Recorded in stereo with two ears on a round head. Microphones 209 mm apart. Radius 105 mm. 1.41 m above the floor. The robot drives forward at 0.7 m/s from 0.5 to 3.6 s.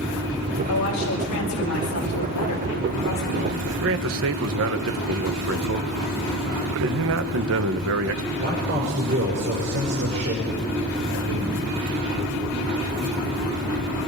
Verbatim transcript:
Oh, I shall transfer myself to a better thing. Grant the safe was not a difficult one, Sprinkle. But it had not been done in a very extra... Mycroft's will, so a sense of shame.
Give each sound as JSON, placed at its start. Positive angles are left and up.
{"t": 0.7, "sound": "a woman speaking", "side_deg": 85, "distance_m": 4.0}
{"t": 3.7, "sound": "a man speaking", "side_deg": -65, "distance_m": 1.5}
{"t": 8.4, "sound": "a man speaking", "side_deg": -55, "distance_m": 6.0}